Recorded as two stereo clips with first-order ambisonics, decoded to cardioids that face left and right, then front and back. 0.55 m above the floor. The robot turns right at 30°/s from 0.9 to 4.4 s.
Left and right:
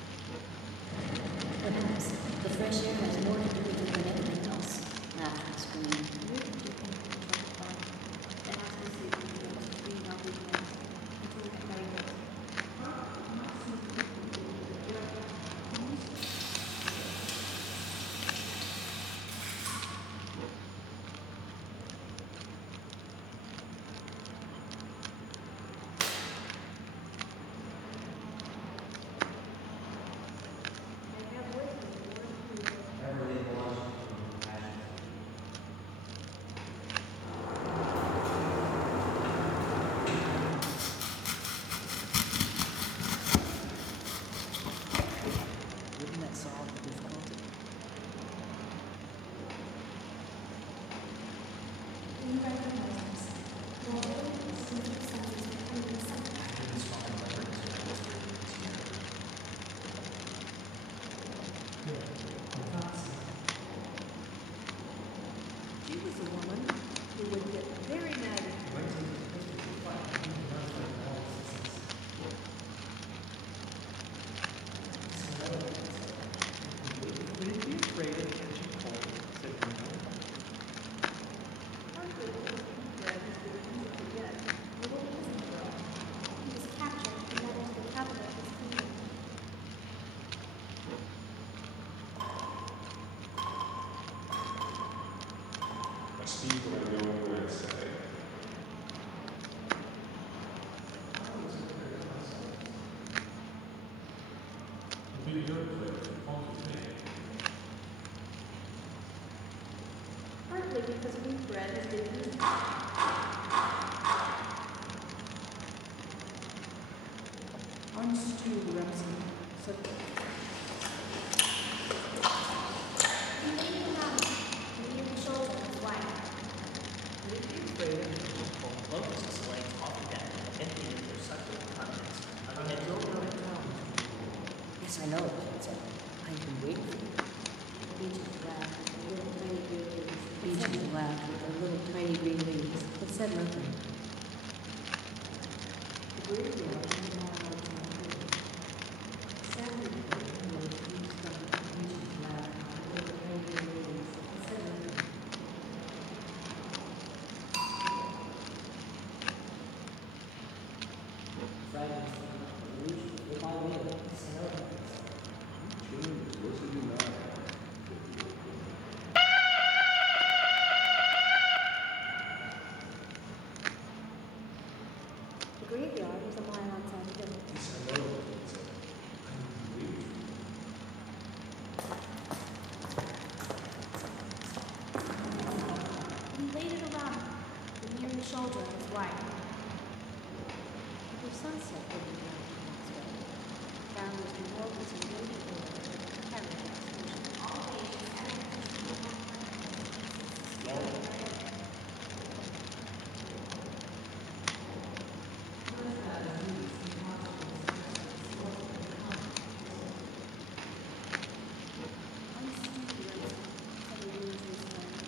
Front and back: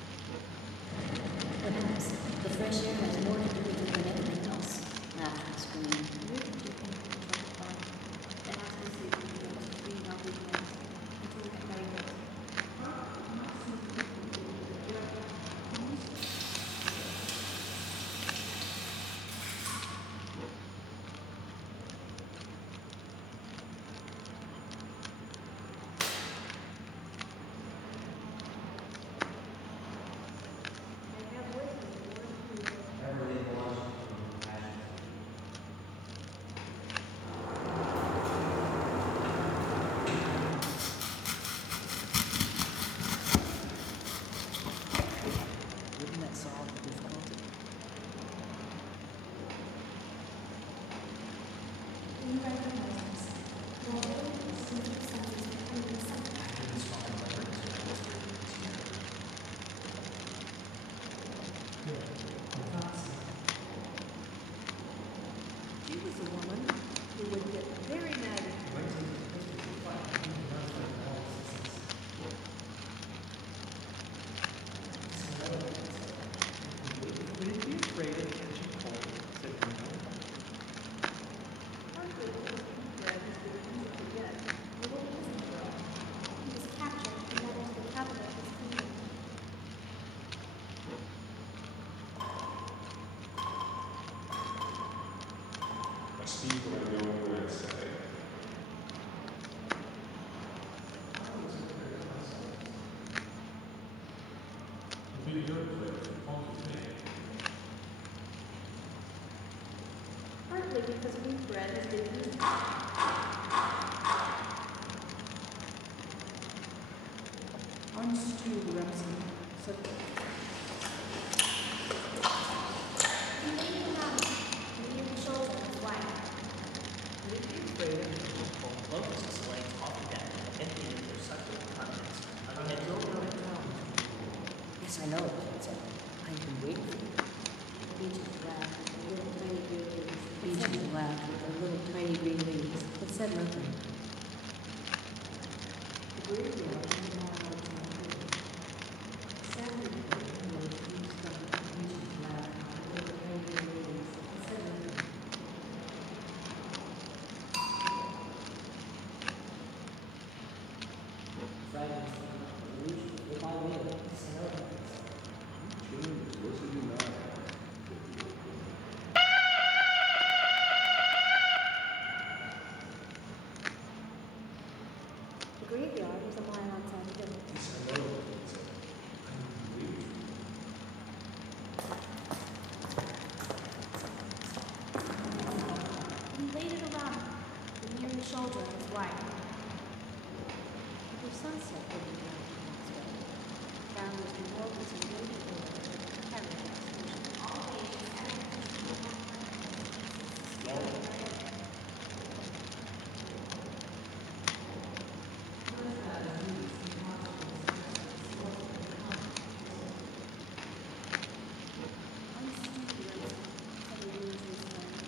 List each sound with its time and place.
1.6 s a woman speaking: 135° right, 1.1 m; by 6.1 s 50° right, 1.1 m
6.2 s a woman speaking: 70° left, 0.8 m
12.8 s a woman speaking: 165° right, 4 m
16.2 s frying: 165° left, 1.6 m
19.3 s a splash: 135° right, 3.5 m
26.0 s tearing paper: 170° right, 3.5 m
31.1 s a woman speaking: 105° left, 1.7 m
33.0 s a man speaking: 160° right, 3.5 m
37.2 s a sliding door: 115° left, 1.8 m
40.6 s chopping: 55° left, 0.6 m
46.0 s a man speaking: 35° right, 0.6 m
52.2 s a woman speaking: 125° left, 3 m
53.9 s a woman speaking: 145° right, 1.8 m
56.3 s a man speaking: 85° right, 2.5 m
61.8 s a woman speaking: 160° right, 4.5 m
65.8 s a woman speaking: 105° left, 0.8 m
68.6 s a man speaking: 155° right, 3 m
75.1 s a man speaking: 175° right, 4.5 m
77.4 s a man speaking: 55° left, 0.9 m
82.0 s a woman speaking: 25° right, 1.5 m
84.8 s a woman speaking: 110° left, 1.2 m
86.5 s a woman speaking: 90° right, 1.2 m
92.2 s knocking: 80° right, 1.7 m
96.2 s a man speaking: 105° right, 1.8 m
101.1 s a man speaking: 175° right, 4 m
105.1 s a man speaking: 90° right, 2.5 m
110.5 s a woman speaking: straight ahead, 1.4 m
112.4 s a clap: 65° right, 2 m
117.9 s a woman speaking: 65° left, 1.1 m
119.8 s chewing: 80° left, 1.2 m
123.4 s a woman speaking: 125° left, 2 m
127.2 s a man speaking: 55° right, 1.9 m
128.9 s a man speaking: 145° left, 1.7 m
132.6 s a man speaking: 120° right, 1.4 m
134.8 s a man speaking: 100° right, 0.8 m
137.9 s a woman speaking: 20° left, 1.3 m
140.3 s a woman speaking: 110° right, 0.8 m
146.2 s a woman speaking: 145° right, 1.2 m
151.6 s a woman speaking: 135° left, 4.5 m
157.5 s a bell: 170° left, 4.5 m
161.6 s a man speaking: 125° left, 1.0 m
164.0 s a man speaking: 140° left, 1.8 m
165.6 s a man speaking: 115° left, 0.9 m
169.2 s a scream: 70° left, 0.7 m
175.6 s a woman speaking: straight behind, 0.8 m
177.5 s a man speaking: straight behind, 2.5 m
181.8 s footsteps: 145° left, 1.0 m; by 186.0 s 130° right, 2.5 m
185.0 s laughter: 85° right, 2.5 m
186.3 s a woman speaking: 95° left, 0.8 m
191.1 s a woman speaking: 150° left, 0.6 m
197.4 s a woman speaking: 130° right, 3.5 m
200.5 s a man speaking: 30° right, 1.1 m
205.6 s a woman speaking: 130° left, 4 m
212.3 s a woman speaking: 150° left, 0.9 m